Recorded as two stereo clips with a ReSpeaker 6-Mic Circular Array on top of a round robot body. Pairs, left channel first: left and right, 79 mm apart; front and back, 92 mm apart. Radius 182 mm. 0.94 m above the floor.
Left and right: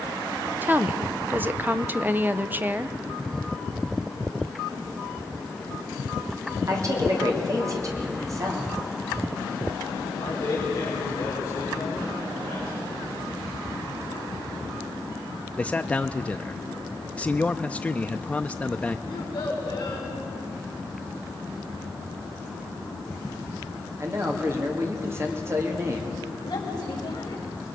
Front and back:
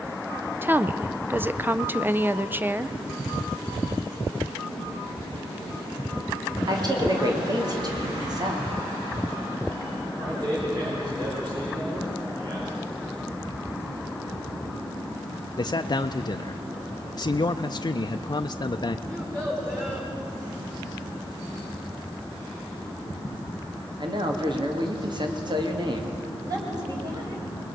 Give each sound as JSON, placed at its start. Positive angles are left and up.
{"t": 0.6, "sound": "a woman speaking", "azimuth_deg": -135, "distance_m": 0.8}
{"t": 6.7, "sound": "a woman speaking", "azimuth_deg": -140, "distance_m": 3.0}
{"t": 10.2, "sound": "a man speaking", "azimuth_deg": 145, "distance_m": 5.5}
{"t": 15.6, "sound": "a man speaking", "azimuth_deg": 20, "distance_m": 0.7}
{"t": 19.1, "sound": "a child speaking", "azimuth_deg": 130, "distance_m": 5.5}
{"t": 24.0, "sound": "a man speaking", "azimuth_deg": -145, "distance_m": 2.5}
{"t": 26.4, "sound": "a woman speaking", "azimuth_deg": 130, "distance_m": 4.5}